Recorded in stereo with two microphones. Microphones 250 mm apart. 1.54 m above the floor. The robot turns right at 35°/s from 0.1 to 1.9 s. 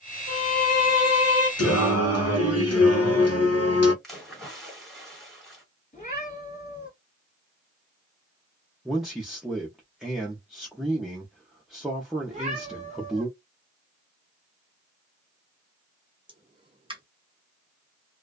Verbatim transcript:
Once he slipped, and, screaming, saw for an instant a blue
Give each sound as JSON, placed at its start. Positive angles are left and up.
{"t": 0.3, "sound": "a violin", "azimuth_deg": 70, "distance_m": 0.8}
{"t": 1.6, "sound": "singing", "side_deg": 75, "distance_m": 1.0}
{"t": 4.0, "sound": "a splash", "side_deg": 0, "distance_m": 1.6}
{"t": 5.9, "sound": "a cat meowing", "side_deg": 30, "distance_m": 1.8}
{"t": 8.8, "sound": "a man speaking", "side_deg": 0, "distance_m": 0.6}
{"t": 12.3, "sound": "a cat meowing", "side_deg": -25, "distance_m": 1.4}
{"t": 16.3, "sound": "a pop", "side_deg": -20, "distance_m": 0.7}